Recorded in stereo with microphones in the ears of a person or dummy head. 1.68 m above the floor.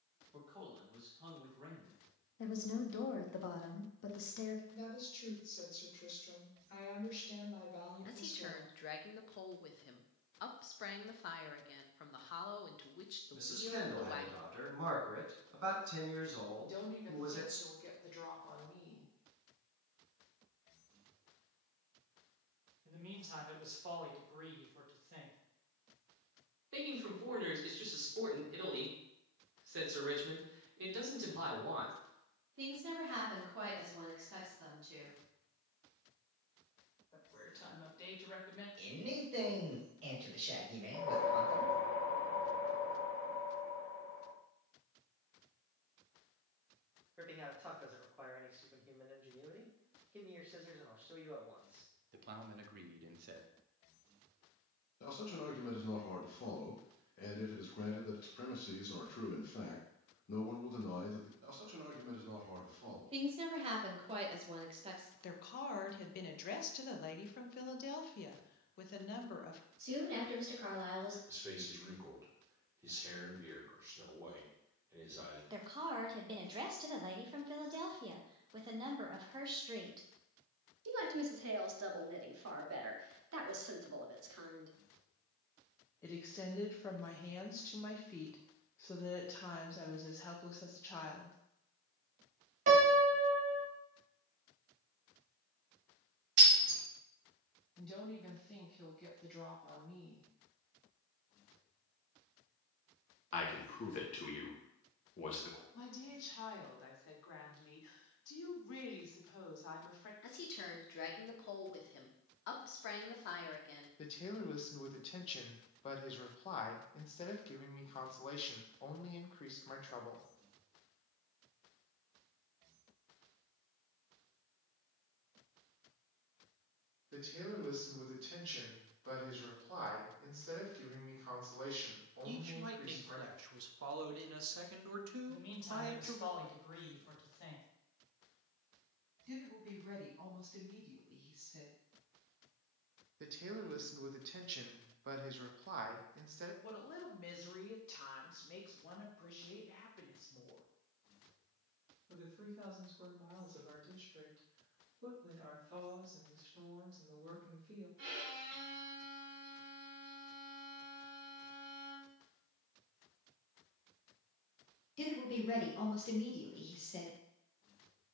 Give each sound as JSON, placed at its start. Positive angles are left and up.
{"t": 0.3, "sound": "a man speaking", "side_deg": -25, "distance_m": 1.8}
{"t": 2.4, "sound": "a woman speaking", "side_deg": 60, "distance_m": 0.7}
{"t": 4.7, "sound": "a woman speaking", "side_deg": 50, "distance_m": 1.6}
{"t": 8.1, "sound": "a woman speaking", "side_deg": 50, "distance_m": 0.5}
{"t": 13.3, "sound": "a man speaking", "side_deg": -75, "distance_m": 1.8}
{"t": 16.6, "sound": "a woman speaking", "side_deg": 50, "distance_m": 1.0}
{"t": 22.9, "sound": "a man speaking", "side_deg": -45, "distance_m": 1.2}
{"t": 26.7, "sound": "a man speaking", "side_deg": -70, "distance_m": 1.4}
{"t": 32.6, "sound": "a woman speaking", "side_deg": -65, "distance_m": 1.5}
{"t": 37.1, "sound": "a woman speaking", "side_deg": 20, "distance_m": 1.4}
{"t": 38.8, "sound": "a man speaking", "side_deg": -35, "distance_m": 1.9}
{"t": 40.9, "sound": "a whoosh", "side_deg": 60, "distance_m": 1.0}
{"t": 47.2, "sound": "a man speaking", "side_deg": -10, "distance_m": 1.0}
{"t": 52.1, "sound": "a man speaking", "side_deg": -55, "distance_m": 0.5}
{"t": 55.0, "sound": "a man speaking", "side_deg": 50, "distance_m": 0.8}
{"t": 61.4, "sound": "a man speaking", "side_deg": -80, "distance_m": 2.0}
{"t": 63.1, "sound": "a woman speaking", "side_deg": -30, "distance_m": 0.8}
{"t": 65.2, "sound": "a woman speaking", "side_deg": 50, "distance_m": 0.6}
{"t": 69.8, "sound": "a woman speaking", "side_deg": -50, "distance_m": 1.9}
{"t": 71.3, "sound": "a man speaking", "side_deg": -15, "distance_m": 1.4}
{"t": 75.5, "sound": "a woman speaking", "side_deg": -25, "distance_m": 0.8}
{"t": 80.8, "sound": "a woman speaking", "side_deg": -80, "distance_m": 0.9}
{"t": 86.0, "sound": "a woman speaking", "side_deg": 15, "distance_m": 0.6}
{"t": 92.7, "sound": "a piano", "side_deg": -40, "distance_m": 0.7}
{"t": 96.4, "sound": "breaking glass", "side_deg": -60, "distance_m": 1.9}
{"t": 97.8, "sound": "a woman speaking", "side_deg": 5, "distance_m": 1.5}
{"t": 103.3, "sound": "a man speaking", "side_deg": 40, "distance_m": 1.0}
{"t": 105.7, "sound": "a woman speaking", "side_deg": 75, "distance_m": 1.2}
{"t": 110.2, "sound": "a woman speaking", "side_deg": 55, "distance_m": 0.9}
{"t": 114.0, "sound": "a man speaking", "side_deg": 35, "distance_m": 0.7}
{"t": 127.1, "sound": "a man speaking", "side_deg": -70, "distance_m": 2.5}
{"t": 132.2, "sound": "a man speaking", "side_deg": -80, "distance_m": 0.7}
{"t": 135.3, "sound": "a man speaking", "side_deg": 55, "distance_m": 1.6}
{"t": 139.3, "sound": "a woman speaking", "side_deg": -55, "distance_m": 1.1}
{"t": 143.2, "sound": "a man speaking", "side_deg": -55, "distance_m": 0.6}
{"t": 146.6, "sound": "a woman speaking", "side_deg": 45, "distance_m": 0.8}
{"t": 152.1, "sound": "a woman speaking", "side_deg": -65, "distance_m": 2.0}
{"t": 158.0, "sound": "a violin", "side_deg": -65, "distance_m": 2.0}
{"t": 165.0, "sound": "a woman speaking", "side_deg": 30, "distance_m": 0.8}